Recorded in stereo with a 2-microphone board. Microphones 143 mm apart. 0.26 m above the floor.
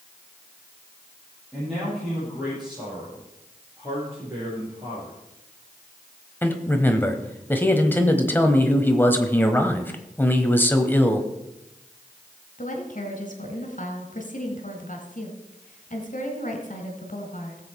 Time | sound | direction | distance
1.5 | a man speaking | centre (ahead or behind) | 7.5 m
6.4 | a man speaking | 15° left (ahead or behind) | 1.3 m
12.6 | a woman speaking | 60° left (ahead or behind) | 2 m